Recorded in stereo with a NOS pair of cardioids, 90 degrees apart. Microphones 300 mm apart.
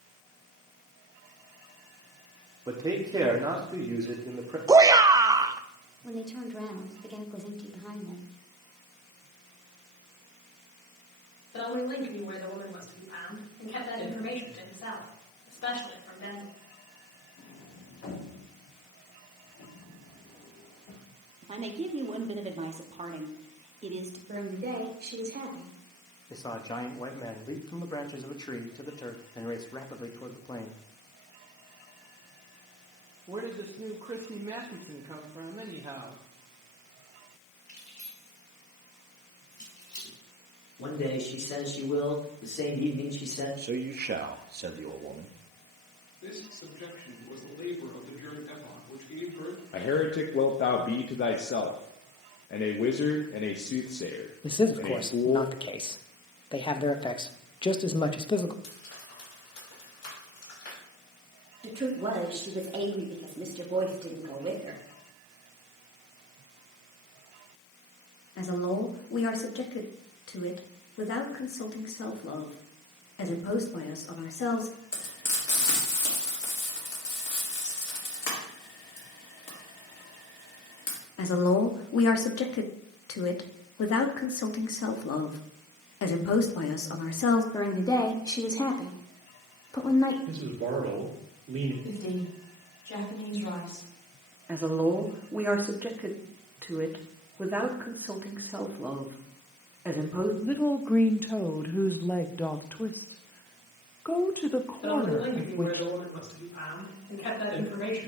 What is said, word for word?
But take care not to use it in the presence. When they turned round, the gap was empty behind them. Selwyn Link knew where the woman was to be found, and kept that information to himself, especially from Bentley. I may give you one bit of advice at parting. It is to from the day she was happy. They saw a giant white man leap from the branches of a tree to the turf and race rapidly toward the plain. Where did this new Christy Matheson come from, anyhow? One day she says she will, the same evening she said, "So you shall," said the old woman. This subjection was the labor of the Druid epoch, which gave birth. A heretic wilt thou be to thyself, and a wizard and a soothsayer. This is, of course, not the case. They have their effects just as much as physical. The truth was, she was angry because Mister Boyce didn't go with her. As a law, we are subjected to it without consulting self-love, as imposed by us on ourselves. As a law, we are subjected to it without consulting self-love, as imposed by us on ourselves. During the day, she was happy. But one night... Missus Bartle, leaning... fifteen. Japanese rice. As a law, we are subjected to it without consulting self-love, as imposed... Little green toad whose leg doth twist. Go to the corner... Tell the link where the woman must be found, and kept that information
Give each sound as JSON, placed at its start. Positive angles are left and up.
{"t": 2.7, "sound": "a man speaking", "azimuth_deg": -15, "distance_m": 1.3}
{"t": 4.7, "sound": "a shout", "azimuth_deg": -10, "distance_m": 0.5}
{"t": 6.0, "sound": "a woman speaking", "azimuth_deg": 0, "distance_m": 1.6}
{"t": 11.5, "sound": "a woman speaking", "azimuth_deg": 60, "distance_m": 3.5}
{"t": 17.4, "sound": "a sliding door", "azimuth_deg": 65, "distance_m": 1.9}
{"t": 21.4, "sound": "a woman speaking", "azimuth_deg": -20, "distance_m": 1.1}
{"t": 24.3, "sound": "a woman speaking", "azimuth_deg": -30, "distance_m": 2.5}
{"t": 26.3, "sound": "a man speaking", "azimuth_deg": 15, "distance_m": 0.9}
{"t": 33.3, "sound": "a man speaking", "azimuth_deg": -15, "distance_m": 1.2}
{"t": 37.7, "sound": "keys jangling", "azimuth_deg": 35, "distance_m": 3.0}
{"t": 40.8, "sound": "a man speaking", "azimuth_deg": 65, "distance_m": 2.0}
{"t": 43.6, "sound": "a man speaking", "azimuth_deg": -35, "distance_m": 0.8}
{"t": 46.2, "sound": "a man speaking", "azimuth_deg": 65, "distance_m": 3.0}
{"t": 49.7, "sound": "a man speaking", "azimuth_deg": 40, "distance_m": 0.7}
{"t": 54.4, "sound": "a man speaking", "azimuth_deg": 15, "distance_m": 0.7}
{"t": 58.6, "sound": "frying", "azimuth_deg": 65, "distance_m": 3.5}
{"t": 61.6, "sound": "a woman speaking", "azimuth_deg": -20, "distance_m": 1.7}
{"t": 68.4, "sound": "a woman speaking", "azimuth_deg": 50, "distance_m": 1.2}
{"t": 74.9, "sound": "frying", "azimuth_deg": 55, "distance_m": 2.5}
{"t": 81.2, "sound": "a woman speaking", "azimuth_deg": 55, "distance_m": 1.0}
{"t": 87.5, "sound": "a woman speaking", "azimuth_deg": 15, "distance_m": 1.1}
{"t": 90.3, "sound": "a man speaking", "azimuth_deg": -45, "distance_m": 2.5}
{"t": 91.8, "sound": "a woman speaking", "azimuth_deg": 70, "distance_m": 3.5}
{"t": 94.5, "sound": "a woman speaking", "azimuth_deg": -5, "distance_m": 1.3}
{"t": 100.4, "sound": "a woman speaking", "azimuth_deg": 5, "distance_m": 0.6}
{"t": 104.8, "sound": "a woman speaking", "azimuth_deg": 55, "distance_m": 3.5}